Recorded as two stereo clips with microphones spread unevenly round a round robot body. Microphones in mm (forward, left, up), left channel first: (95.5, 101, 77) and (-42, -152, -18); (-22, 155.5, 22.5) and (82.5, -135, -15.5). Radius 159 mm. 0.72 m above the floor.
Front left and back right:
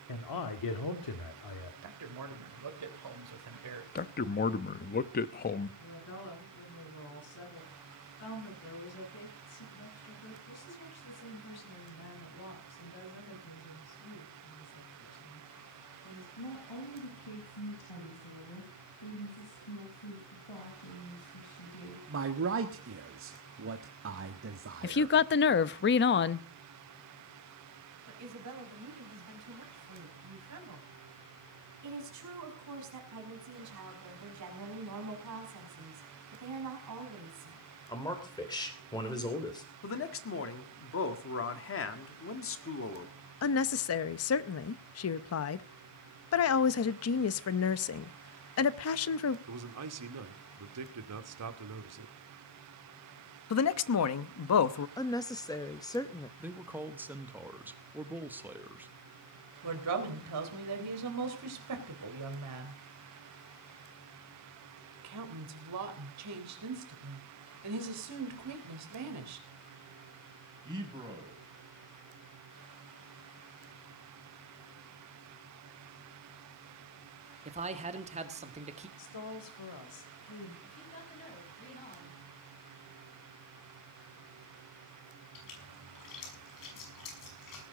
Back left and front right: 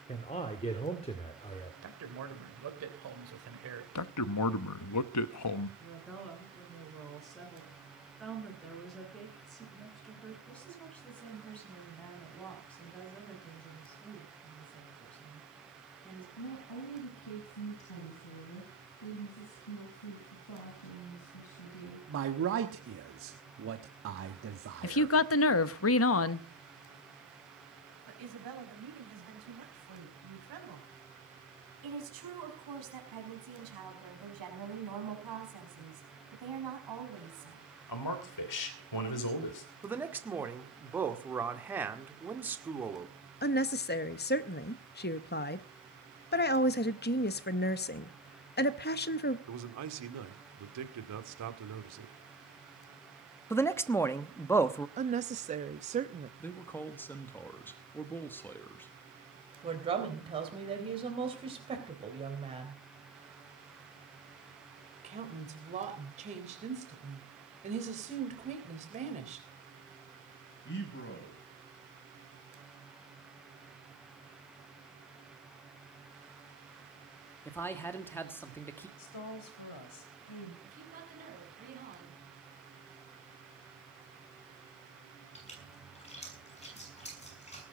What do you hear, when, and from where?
0.1 s a man speaking: 35° left, 1.6 m
1.8 s a man speaking: 110° right, 3.5 m
4.0 s a man speaking: 130° left, 0.7 m
5.8 s a woman speaking: 20° left, 9.5 m
10.5 s a woman speaking: 25° left, 7 m
16.4 s a woman speaking: 80° left, 5.5 m
22.1 s a man speaking: 110° right, 1.3 m
24.8 s a woman speaking: 120° left, 0.6 m
28.1 s a woman speaking: 95° right, 5 m
31.8 s a woman speaking: 95° right, 5 m
37.9 s a man speaking: 145° left, 3 m
39.8 s a man speaking: 10° left, 2 m
43.4 s a woman speaking: 75° left, 0.7 m
49.5 s a man speaking: 105° right, 1.8 m
53.5 s a man speaking: 25° left, 1.0 m
55.0 s a woman speaking: 35° right, 0.9 m
56.4 s a man speaking: 160° right, 1.2 m
59.6 s a woman speaking: 145° right, 3.5 m
65.0 s a woman speaking: 140° right, 3.5 m
70.7 s a man speaking: 170° left, 5.5 m
77.5 s a man speaking: 165° right, 1.6 m
79.0 s a woman speaking: 90° left, 3.5 m
80.6 s a woman speaking: 5° right, 7 m
85.3 s a splash: 40° left, 6.5 m